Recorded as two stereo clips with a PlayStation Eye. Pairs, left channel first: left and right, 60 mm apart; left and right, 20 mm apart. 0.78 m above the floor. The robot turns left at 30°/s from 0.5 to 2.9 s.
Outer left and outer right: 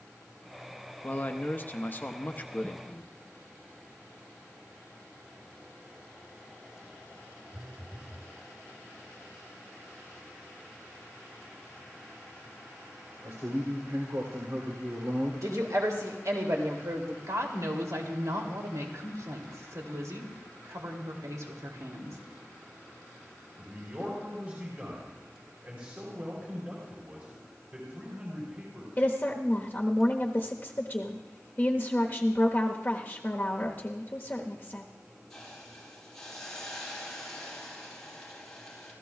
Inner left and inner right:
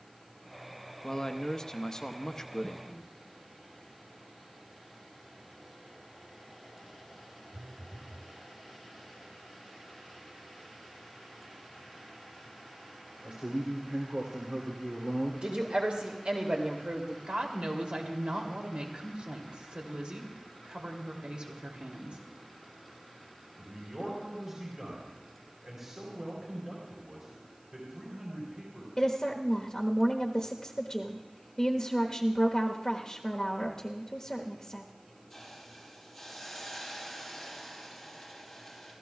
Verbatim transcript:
While I nursed him, I saw much good in him. As to leaving Pencroft and Herbert here alone... Did you ever see anybody improve? God knows I do not want to make complaints, said Lizzie, covering her face with her hands. The New Yorker was begun, and so well conducted was it, that three hundred papers... It is certain that, on the morning of the sixth of June, the insurrection broke out afresh for an hour or two, to a certain extent.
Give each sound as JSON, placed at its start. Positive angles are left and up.
{"t": 1.0, "sound": "a man speaking", "azimuth_deg": 110, "distance_m": 0.9}
{"t": 7.5, "sound": "a phone buzzing", "side_deg": -20, "distance_m": 0.9}
{"t": 13.2, "sound": "a man speaking", "side_deg": -65, "distance_m": 2.5}
{"t": 15.4, "sound": "a woman speaking", "side_deg": -70, "distance_m": 3.0}
{"t": 17.3, "sound": "a woman speaking", "side_deg": -80, "distance_m": 2.5}
{"t": 23.6, "sound": "a man speaking", "side_deg": -30, "distance_m": 3.5}
{"t": 29.0, "sound": "a woman speaking", "side_deg": 30, "distance_m": 1.0}
{"t": 35.3, "sound": "a hiss", "side_deg": 10, "distance_m": 6.5}